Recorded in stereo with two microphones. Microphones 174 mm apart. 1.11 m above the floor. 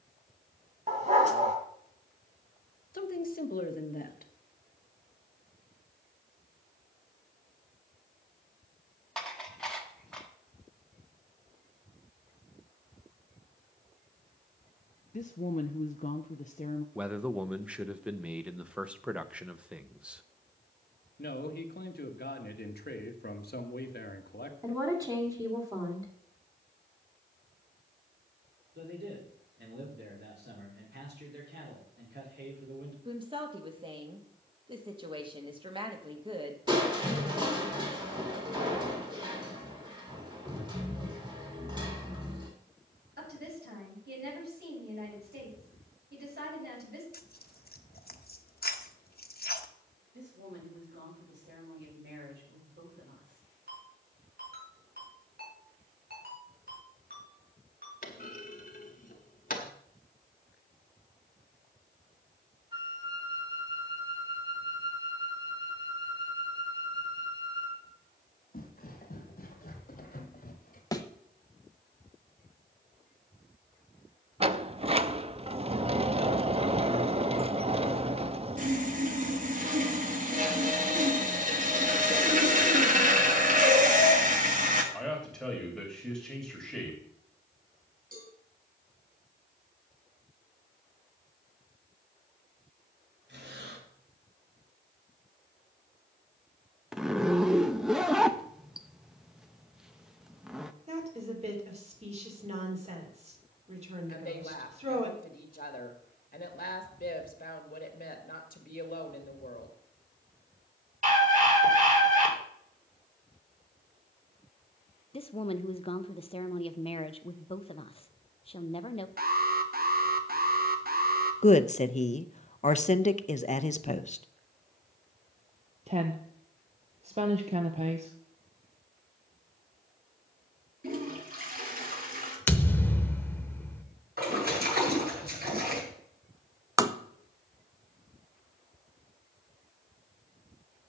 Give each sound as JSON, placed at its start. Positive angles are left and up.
{"t": 0.9, "sound": "a dog barking", "side_deg": -40, "distance_m": 2.5}
{"t": 2.9, "sound": "a woman speaking", "side_deg": 55, "distance_m": 0.9}
{"t": 9.2, "sound": "dishes clattering", "side_deg": 5, "distance_m": 1.5}
{"t": 15.1, "sound": "a woman speaking", "side_deg": 45, "distance_m": 0.6}
{"t": 16.9, "sound": "a man speaking", "side_deg": -5, "distance_m": 0.8}
{"t": 21.2, "sound": "a man speaking", "side_deg": 65, "distance_m": 1.3}
{"t": 24.6, "sound": "a woman speaking", "side_deg": -20, "distance_m": 2.5}
{"t": 28.8, "sound": "a man speaking", "side_deg": -70, "distance_m": 4.0}
{"t": 33.0, "sound": "a woman speaking", "side_deg": -30, "distance_m": 1.7}
{"t": 36.7, "sound": "crushing", "side_deg": -25, "distance_m": 3.0}
{"t": 43.2, "sound": "a woman speaking", "side_deg": -65, "distance_m": 7.0}
{"t": 47.1, "sound": "tearing paper", "side_deg": 60, "distance_m": 1.0}
{"t": 50.1, "sound": "a woman speaking", "side_deg": -85, "distance_m": 5.5}
{"t": 53.7, "sound": "a ringtone", "side_deg": -60, "distance_m": 4.5}
{"t": 58.0, "sound": "a clunk", "side_deg": 50, "distance_m": 1.6}
{"t": 62.7, "sound": "a flute", "side_deg": -25, "distance_m": 4.0}
{"t": 68.5, "sound": "footsteps", "side_deg": 50, "distance_m": 2.5}
{"t": 70.9, "sound": "a thud", "side_deg": 20, "distance_m": 0.9}
{"t": 74.4, "sound": "a sliding door", "side_deg": -35, "distance_m": 0.5}
{"t": 78.6, "sound": "sawing", "side_deg": -50, "distance_m": 1.7}
{"t": 84.9, "sound": "a man speaking", "side_deg": 0, "distance_m": 2.5}
{"t": 88.1, "sound": "a cowbell", "side_deg": -55, "distance_m": 3.5}
{"t": 93.3, "sound": "breathing", "side_deg": -80, "distance_m": 3.0}
{"t": 96.9, "sound": "a zipper", "side_deg": -5, "distance_m": 0.7}
{"t": 100.9, "sound": "a woman speaking", "side_deg": -40, "distance_m": 3.0}
{"t": 104.1, "sound": "a woman speaking", "side_deg": 55, "distance_m": 2.0}
{"t": 111.0, "sound": "a scream", "side_deg": -45, "distance_m": 3.5}
{"t": 115.1, "sound": "a woman speaking", "side_deg": 35, "distance_m": 0.8}
{"t": 119.2, "sound": "an alarm", "side_deg": -60, "distance_m": 1.1}
{"t": 121.4, "sound": "a woman speaking", "side_deg": 40, "distance_m": 0.6}
{"t": 125.9, "sound": "a woman speaking", "side_deg": -40, "distance_m": 0.8}
{"t": 130.8, "sound": "a toilet flushing", "side_deg": -50, "distance_m": 1.9}
{"t": 132.5, "sound": "a thud", "side_deg": 10, "distance_m": 0.8}
{"t": 134.2, "sound": "a splash", "side_deg": -60, "distance_m": 5.0}
{"t": 136.8, "sound": "tapping", "side_deg": -20, "distance_m": 0.7}